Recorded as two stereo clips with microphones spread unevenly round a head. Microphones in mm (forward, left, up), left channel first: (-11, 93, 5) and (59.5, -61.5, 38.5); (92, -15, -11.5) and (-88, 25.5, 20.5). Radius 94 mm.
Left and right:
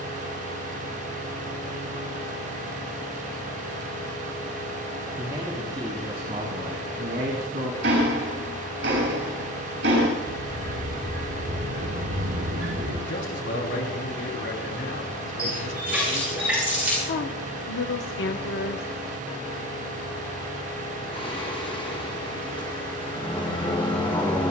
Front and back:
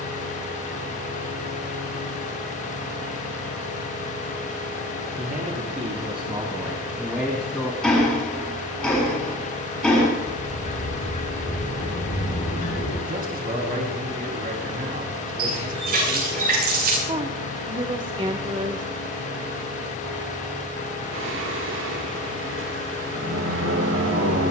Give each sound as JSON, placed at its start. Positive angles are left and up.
{"t": 5.2, "sound": "a man speaking", "azimuth_deg": -140, "distance_m": 3.5}
{"t": 7.8, "sound": "ticking", "azimuth_deg": -100, "distance_m": 7.0}
{"t": 10.2, "sound": "a sliding door", "azimuth_deg": -75, "distance_m": 5.5}
{"t": 13.1, "sound": "a man speaking", "azimuth_deg": 120, "distance_m": 3.0}
{"t": 15.4, "sound": "a running tap", "azimuth_deg": -150, "distance_m": 10.0}
{"t": 17.1, "sound": "a woman speaking", "azimuth_deg": 100, "distance_m": 1.0}
{"t": 21.1, "sound": "singing", "azimuth_deg": -175, "distance_m": 2.5}